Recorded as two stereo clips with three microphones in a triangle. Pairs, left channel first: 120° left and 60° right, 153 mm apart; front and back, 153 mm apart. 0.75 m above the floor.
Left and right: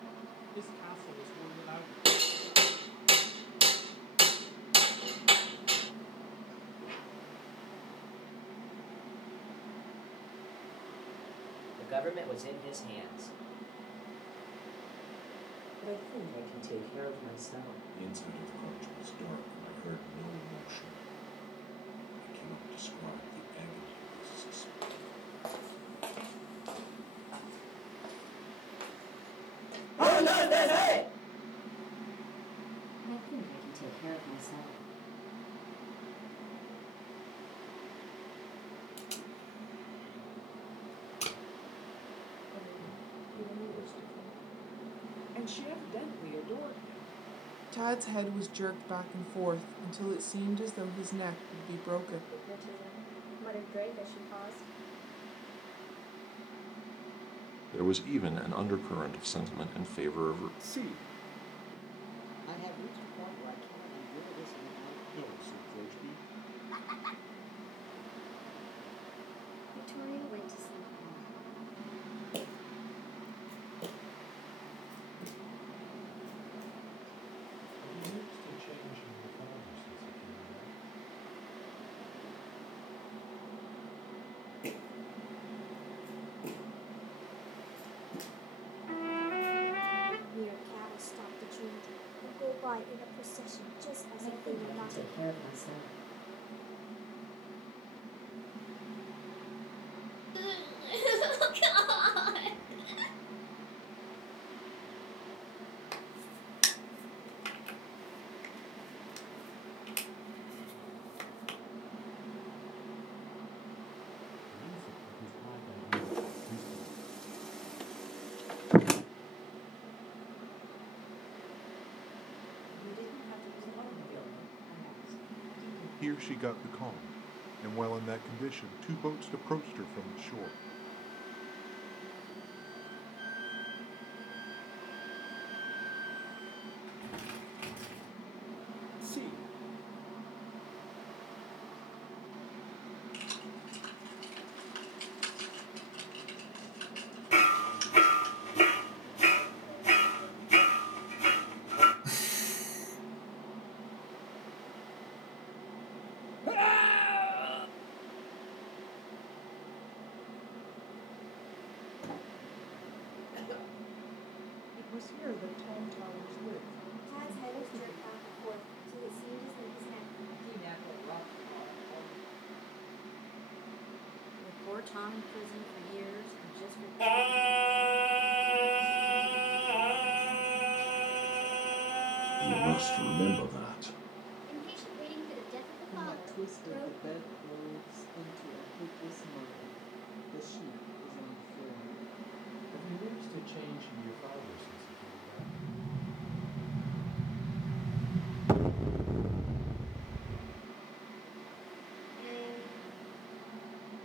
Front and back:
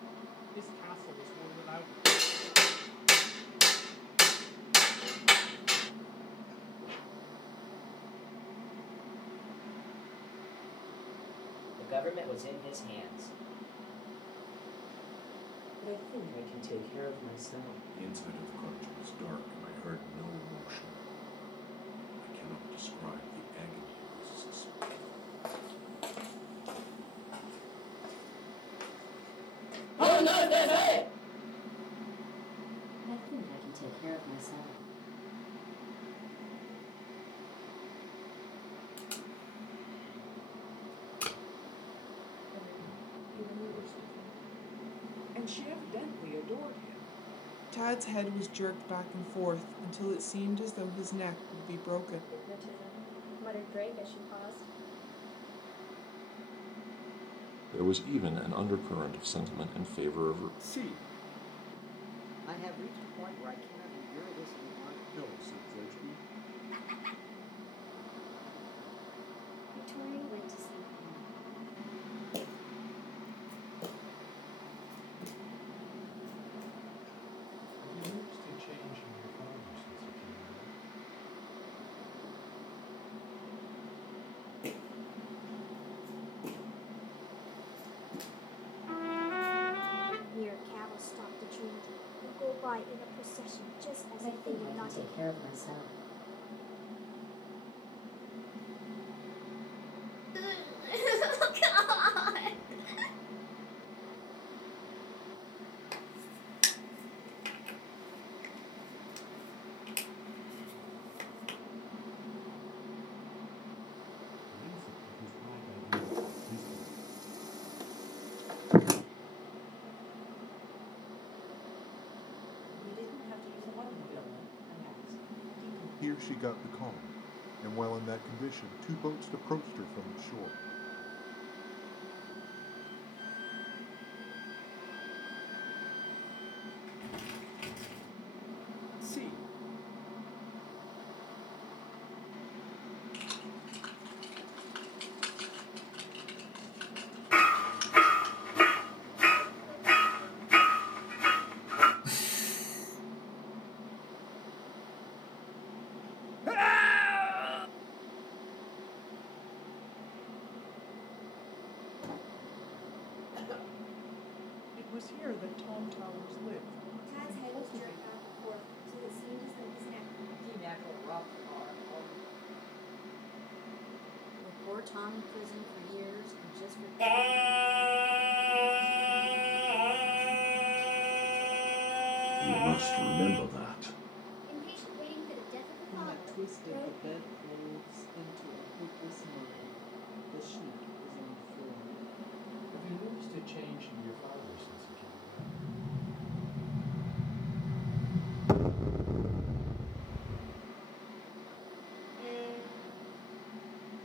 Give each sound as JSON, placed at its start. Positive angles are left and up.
{"t": 0.5, "sound": "a woman speaking", "azimuth_deg": 65, "distance_m": 2.5}
{"t": 2.0, "sound": "hammering", "azimuth_deg": -90, "distance_m": 0.6}
{"t": 6.8, "sound": "a whoosh", "azimuth_deg": 130, "distance_m": 4.0}
{"t": 11.8, "sound": "a man speaking", "azimuth_deg": 35, "distance_m": 2.5}
{"t": 15.8, "sound": "a woman speaking", "azimuth_deg": 10, "distance_m": 3.0}
{"t": 17.9, "sound": "a man speaking", "azimuth_deg": 105, "distance_m": 1.6}
{"t": 24.8, "sound": "footsteps", "azimuth_deg": 75, "distance_m": 1.5}
{"t": 30.0, "sound": "a shout", "azimuth_deg": 50, "distance_m": 1.1}
{"t": 33.0, "sound": "a woman speaking", "azimuth_deg": 125, "distance_m": 5.0}
{"t": 39.0, "sound": "tape being pulled", "azimuth_deg": 80, "distance_m": 1.4}
{"t": 42.5, "sound": "a woman speaking", "azimuth_deg": 170, "distance_m": 4.0}
{"t": 45.4, "sound": "a woman speaking", "azimuth_deg": 155, "distance_m": 1.4}
{"t": 47.7, "sound": "a woman speaking", "azimuth_deg": -15, "distance_m": 0.6}
{"t": 52.3, "sound": "a woman speaking", "azimuth_deg": 50, "distance_m": 3.0}
{"t": 57.7, "sound": "a man speaking", "azimuth_deg": -155, "distance_m": 0.6}
{"t": 60.6, "sound": "a man speaking", "azimuth_deg": -5, "distance_m": 1.0}
{"t": 62.5, "sound": "a man speaking", "azimuth_deg": 105, "distance_m": 1.4}
{"t": 65.1, "sound": "a man speaking", "azimuth_deg": 115, "distance_m": 1.4}
{"t": 66.7, "sound": "laughter", "azimuth_deg": 180, "distance_m": 0.9}
{"t": 69.7, "sound": "a woman speaking", "azimuth_deg": 150, "distance_m": 2.0}
{"t": 72.3, "sound": "footsteps", "azimuth_deg": -130, "distance_m": 0.9}
{"t": 77.8, "sound": "a man speaking", "azimuth_deg": 95, "distance_m": 3.0}
{"t": 84.6, "sound": "footsteps", "azimuth_deg": 110, "distance_m": 4.0}
{"t": 88.9, "sound": "a trumpet", "azimuth_deg": 115, "distance_m": 3.0}
{"t": 90.3, "sound": "a woman speaking", "azimuth_deg": -70, "distance_m": 0.9}
{"t": 94.2, "sound": "a woman speaking", "azimuth_deg": 70, "distance_m": 3.0}
{"t": 100.3, "sound": "crying", "azimuth_deg": 70, "distance_m": 1.5}
{"t": 105.9, "sound": "a crack", "azimuth_deg": 155, "distance_m": 2.0}
{"t": 114.5, "sound": "a man speaking", "azimuth_deg": 170, "distance_m": 2.5}
{"t": 115.9, "sound": "a door slam", "azimuth_deg": -160, "distance_m": 0.6}
{"t": 122.7, "sound": "a woman speaking", "azimuth_deg": 130, "distance_m": 3.5}
{"t": 126.0, "sound": "a man speaking", "azimuth_deg": 15, "distance_m": 0.5}
{"t": 130.4, "sound": "a flute", "azimuth_deg": 125, "distance_m": 4.0}
{"t": 136.9, "sound": "crumpling", "azimuth_deg": 15, "distance_m": 2.5}
{"t": 139.0, "sound": "a man speaking", "azimuth_deg": -15, "distance_m": 1.1}
{"t": 143.1, "sound": "keys jangling", "azimuth_deg": 100, "distance_m": 3.0}
{"t": 147.3, "sound": "hammering", "azimuth_deg": 80, "distance_m": 1.1}
{"t": 152.0, "sound": "breathing", "azimuth_deg": 55, "distance_m": 3.5}
{"t": 156.5, "sound": "a scream", "azimuth_deg": 90, "distance_m": 0.8}
{"t": 162.0, "sound": "a sliding door", "azimuth_deg": 140, "distance_m": 1.5}
{"t": 163.3, "sound": "a cough", "azimuth_deg": 120, "distance_m": 1.6}
{"t": 164.8, "sound": "a woman speaking", "azimuth_deg": -95, "distance_m": 1.0}
{"t": 167.1, "sound": "a woman speaking", "azimuth_deg": 175, "distance_m": 2.0}
{"t": 170.3, "sound": "a woman speaking", "azimuth_deg": 95, "distance_m": 3.0}
{"t": 174.4, "sound": "a woman speaking", "azimuth_deg": -170, "distance_m": 1.1}
{"t": 177.0, "sound": "singing", "azimuth_deg": 150, "distance_m": 3.5}
{"t": 182.4, "sound": "a man speaking", "azimuth_deg": 75, "distance_m": 1.4}
{"t": 184.5, "sound": "a woman speaking", "azimuth_deg": 25, "distance_m": 2.5}
{"t": 185.9, "sound": "a woman speaking", "azimuth_deg": 175, "distance_m": 0.8}
{"t": 192.7, "sound": "a man speaking", "azimuth_deg": 5, "distance_m": 2.5}
{"t": 195.4, "sound": "an explosion", "azimuth_deg": -125, "distance_m": 0.6}
{"t": 202.2, "sound": "a violin", "azimuth_deg": 105, "distance_m": 3.0}